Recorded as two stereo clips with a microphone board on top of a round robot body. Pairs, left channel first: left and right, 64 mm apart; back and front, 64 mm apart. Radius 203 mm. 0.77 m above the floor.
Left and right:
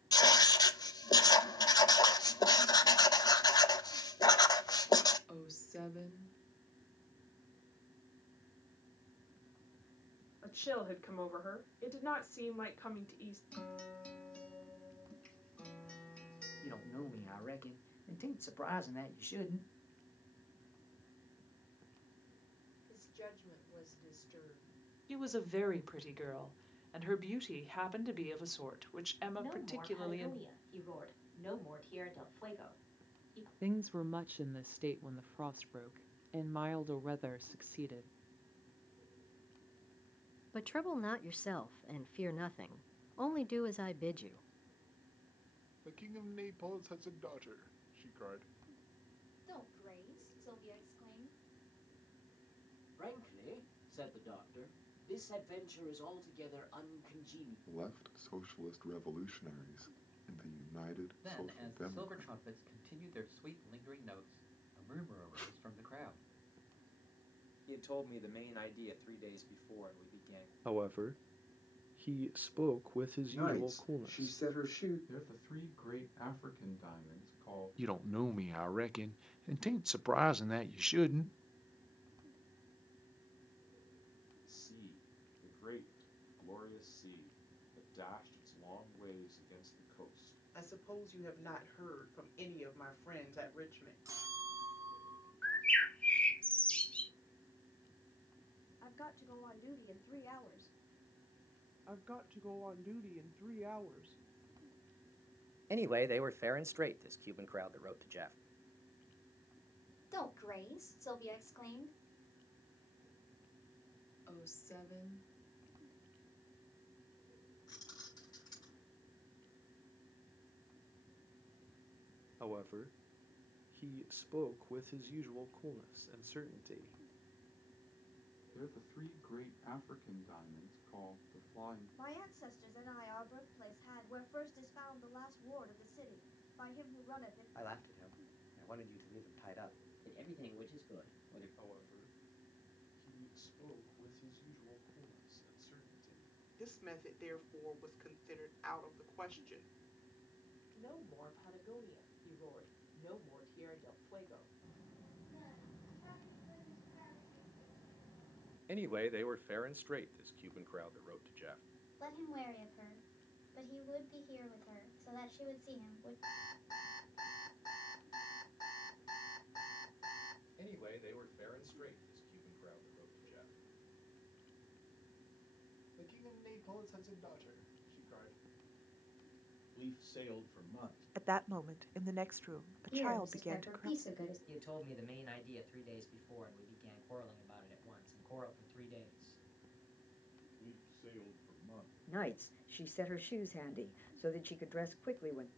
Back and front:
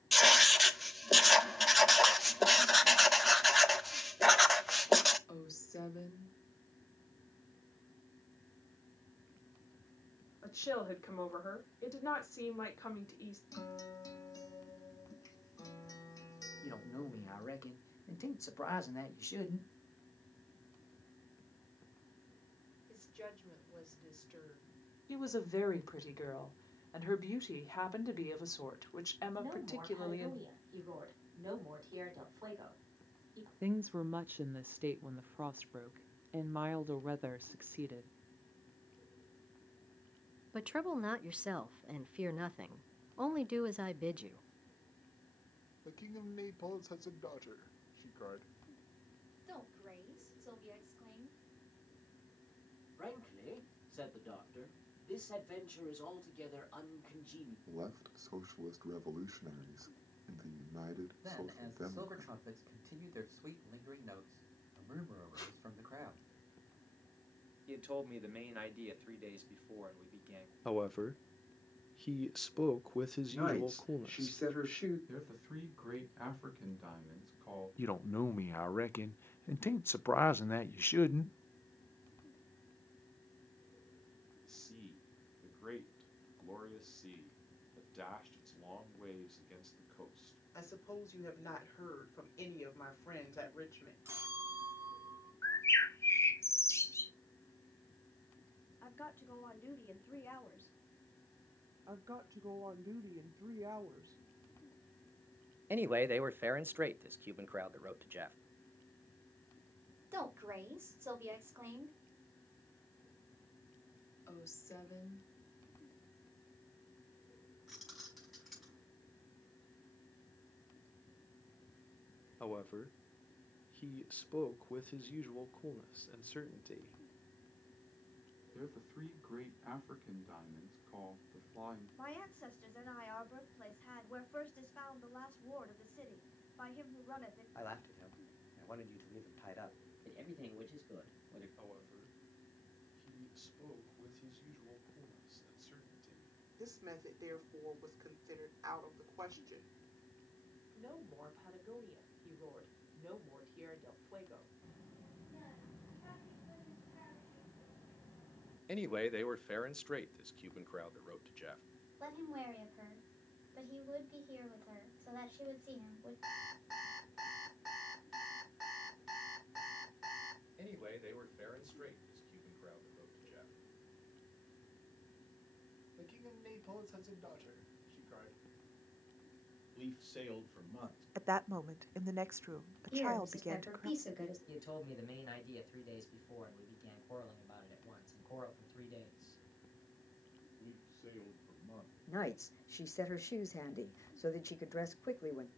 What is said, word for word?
oh seven. A chill had come over her. It did not seem like coming to East. You don't know me, I reckon. It ain't surprising that you shouldn't. His judgment was disturbed. She was a very pretty girl, and her beauty happened to be of a sort which Emma no particularly... No more Patagonia, he roared. No more Tierra del Fuego. He... Things were much in this state when the frost broke, and milder weather succeeded. But trouble not yourself, and fear nothing. Only do as I bid you. The King of Naples has a daughter, she cried. Don't praise, Sylvia exclaimed. Frankly, said the doctor, this adventure is altogether uncongenial. Left socialist revolutionaries in the United Then, Social as the Democrats. Silver trumpets continued their sweet, lingering notes, a murmur arose from the crowd. He had told me the main idea three days before, and we began. However, he spoke with his nice. usual coolness. She set her shoe. They're the three great African diamonds called... You don't know me, I reckon. It ain't surprising that you shouldn't. Sea, the great, glorious sea, that dashed its long waves against the coast. I suppose you have not heard from any of my friends at Richmond. I've got to go on duty in three hours. I've got to go on duty in three hours. Anyway, they were fair and straight, this Cuban crowd that wrote to Jeff. Don't graze, Sylvia exclaimed. oh seven. However, he spoke with his usual coolness and certainty. They're the three great African diamonds called the Flying. My ancestors and I our birthplace had where first is found the last ward of the city, by him who runneth it. I laughed at him. I wanted you to leave him tied up. In everything which is good. What if... However, he spoke with his usual coolness and certainty. This method, therefore, was considered out of the question. No more Patagonia, he roared. No more Tierra del Fuego. Anyway, they were fair and straight, this Cuban crowd that wrote to Jeff. Let him wary of her, but he would be here with her, so that she would see him with... Anyway, they were fair and straight, this Cuban crowd that wrote to Jeff. The King of Naples has a daughter, she cried. Leaf sailed for months. At that moment, in the next room, a Here, child Missus began Pepper, to cry. Piece of good. He had told me the main idea three days before, and we began quarreling about it at once, and quarreled for three days. Leaf sailed for months. Nights, she set her shoes handy, so that she could dress quickly when...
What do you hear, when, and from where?
0.1 s writing: 90° left, 0.7 m
5.3 s a woman speaking: straight behind, 1.8 m
10.4 s a woman speaking: 145° left, 2.5 m
13.5 s a guitar: 160° left, 1.8 m
16.6 s a man speaking: 140° left, 1.6 m
22.9 s a woman speaking: 105° left, 4 m
25.1 s a woman speaking: straight behind, 1.8 m
29.4 s a woman speaking: 20° left, 3.5 m
33.6 s a woman speaking: 40° right, 0.6 m
40.5 s a woman speaking: 45° left, 0.7 m
45.9 s a man speaking: 160° right, 1.0 m
49.5 s a woman speaking: 85° left, 5.5 m
53.0 s a man speaking: 115° left, 4 m
57.7 s a man speaking: 20° left, 1.2 m
61.2 s a man speaking: 25° right, 1.6 m
65.3 s tape being pulled: 155° left, 3.5 m
67.7 s a man speaking: 70° left, 1.9 m
70.7 s a man speaking: 100° right, 0.7 m
73.3 s a woman speaking: 110° left, 2.5 m
75.1 s a man speaking: 90° left, 5 m
77.8 s a man speaking: 165° right, 0.7 m
84.5 s a man speaking: 95° left, 1.5 m
90.5 s a woman speaking: 140° left, 3.5 m
94.0 s a bell: 50° right, 0.6 m
95.4 s a bird: 155° left, 1.2 m
98.8 s a woman speaking: 125° left, 2.0 m
101.9 s a woman speaking: 20° right, 0.8 m
105.7 s a man speaking: 50° right, 0.6 m
110.1 s a woman speaking: 55° left, 3 m
114.3 s a woman speaking: 140° left, 2.5 m
117.7 s keys jangling: 90° left, 5.5 m
122.4 s a man speaking: 125° right, 0.9 m
128.5 s a man speaking: 85° left, 3 m
132.0 s a woman speaking: 115° left, 2.5 m
137.5 s a man speaking: 135° left, 2.0 m
140.1 s a man speaking: 80° left, 4.5 m
141.6 s a man speaking: 90° left, 3 m
146.6 s a woman speaking: 15° left, 2 m
150.7 s a woman speaking: 75° left, 3.5 m
154.6 s a child speaking: 125° left, 3.5 m
158.7 s a man speaking: 110° right, 0.9 m
162.0 s a woman speaking: 70° left, 5 m
166.2 s an alarm clock: 90° left, 5.5 m
170.6 s a man speaking: 80° left, 5 m
176.0 s a man speaking: 85° left, 5.5 m
179.8 s a man speaking: 90° left, 3.5 m
181.2 s a woman speaking: 40° right, 0.5 m
182.9 s a woman speaking: 90° left, 5 m
184.5 s a man speaking: 160° left, 4 m
190.6 s a man speaking: 150° left, 2 m
192.1 s a woman speaking: 150° left, 1.1 m